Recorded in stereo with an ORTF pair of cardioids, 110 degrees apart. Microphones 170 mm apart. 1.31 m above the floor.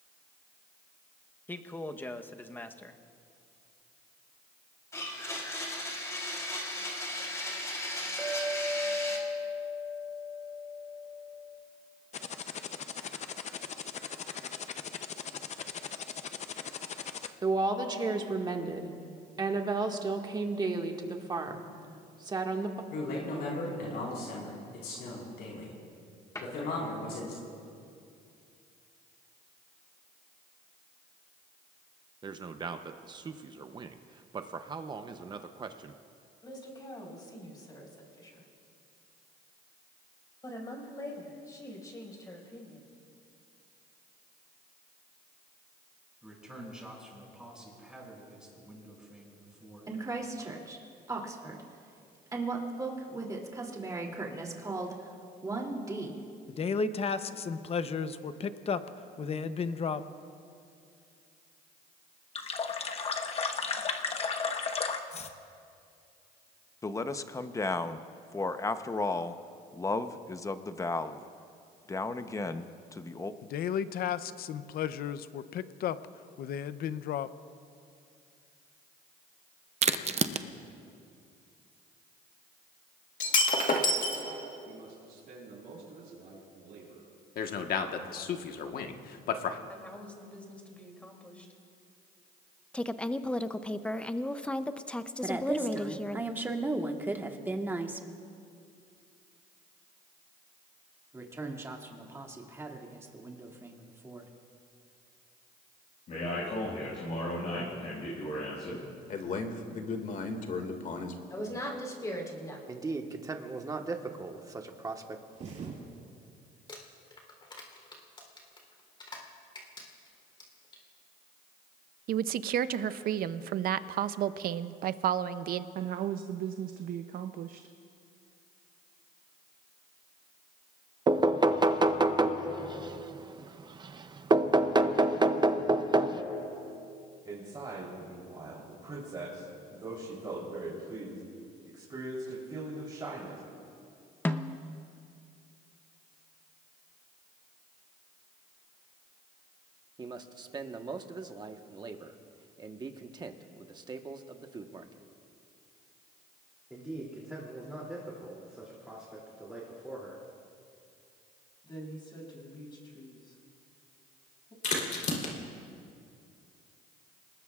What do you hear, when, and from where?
1.5 s a man speaking: 10° left, 0.9 m
4.9 s a blender: 20° left, 3.5 m
8.2 s a clink: 5° right, 4 m
12.1 s typing on a keyboard: 40° left, 0.7 m
17.4 s a woman speaking: 25° right, 1.7 m
22.9 s a man speaking: 70° left, 4.5 m
26.4 s a cupboard door: 20° left, 1.6 m
32.2 s a man speaking: 25° right, 0.7 m
36.4 s a woman speaking: 25° left, 4.5 m
40.4 s a woman speaking: 20° left, 5.5 m
46.2 s a man speaking: 5° right, 7 m
49.9 s a woman speaking: 20° right, 3 m
56.5 s a man speaking: 35° left, 0.8 m
62.4 s a running tap: 40° left, 1.1 m
65.1 s chopping: 40° left, 1.0 m
66.8 s a man speaking: 20° left, 0.8 m
73.4 s a man speaking: 65° left, 0.6 m
79.8 s a crack: 40° right, 0.6 m
83.2 s breaking glass: 55° left, 1.4 m
84.7 s a man speaking: 60° right, 6 m
87.3 s a man speaking: 65° left, 1.3 m
89.7 s a woman speaking: 5° left, 3 m
92.7 s a woman speaking: 5° left, 0.5 m
95.2 s a woman speaking: 10° right, 1.4 m
101.1 s a man speaking: 15° right, 2.5 m
106.1 s a man speaking: 45° left, 6 m
109.1 s a man speaking: 50° left, 2 m
111.3 s a woman speaking: 20° left, 4 m
112.7 s a man speaking: 20° right, 1.3 m
115.3 s a thud: 45° right, 4.5 m
116.7 s crumpling: 30° left, 3.5 m
122.1 s a woman speaking: 60° right, 0.6 m
125.8 s a woman speaking: 60° right, 0.6 m
131.1 s knocking: 25° right, 0.6 m
137.2 s a man speaking: 25° right, 3.5 m
144.2 s a snare drum: 10° left, 0.7 m
150.0 s a man speaking: 25° right, 1.2 m
156.7 s a man speaking: 5° right, 3 m
161.6 s a woman speaking: 25° left, 7 m
164.6 s a crack: 45° left, 3.5 m